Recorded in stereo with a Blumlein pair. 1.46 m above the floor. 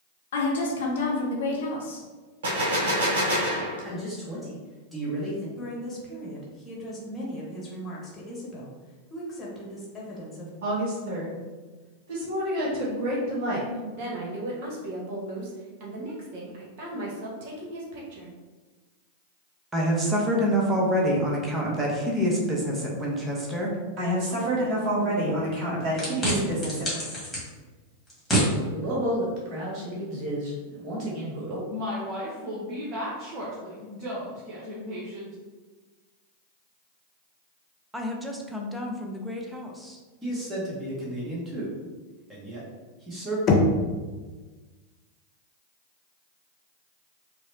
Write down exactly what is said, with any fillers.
I have just come down from the great house. I'm just twenty. Do you really think? During this period, he addressed many of his remarks to Isabel, who accepted this evidence of August third. This morning I took great delight. Then I knew it must be a bull moose, and the next thing I found myself taking his picture. I have suffered enough already on account of that hideous business at Winchester. I have suffered enough already on account of that hideous business at Lobo looked proud to see Ziz, and once again Poodle. My wife will be back shortly. Don't get impatient. I have just come down from the great house. He is said to be a Canadian too, and yet he served.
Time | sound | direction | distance
0.3 | a woman speaking | 60° left | 0.9 m
2.4 | a gunshot | 60° right | 0.8 m
3.8 | a man speaking | 5° right | 1.1 m
5.6 | a woman speaking | 15° left | 1.3 m
10.6 | a woman speaking | 50° right | 1.4 m
13.9 | a woman speaking | 45° right | 1.2 m
19.7 | a woman speaking | 15° right | 0.9 m
24.0 | a woman speaking | 35° right | 2.0 m
26.0 | chewing | 10° left | 1.6 m
28.7 | a man speaking | 35° right | 1.3 m
31.7 | a woman speaking | 30° right | 0.9 m
37.9 | a woman speaking | 5° right | 0.5 m
40.2 | a man speaking | 15° right | 1.3 m
43.5 | knocking | 25° left | 0.5 m